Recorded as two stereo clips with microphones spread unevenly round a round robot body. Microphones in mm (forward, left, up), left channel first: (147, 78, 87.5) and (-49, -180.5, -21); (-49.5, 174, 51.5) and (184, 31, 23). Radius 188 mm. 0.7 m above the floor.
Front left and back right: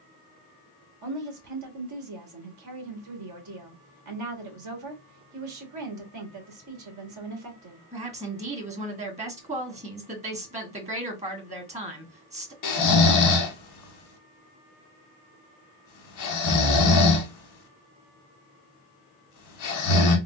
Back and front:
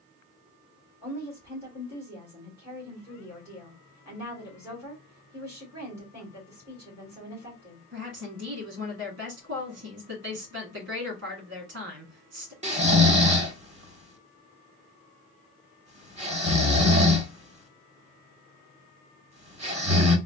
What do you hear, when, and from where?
1.0 s a woman speaking: 115° right, 2.0 m
7.9 s a woman speaking: 70° right, 1.6 m
12.6 s snoring: 20° left, 1.2 m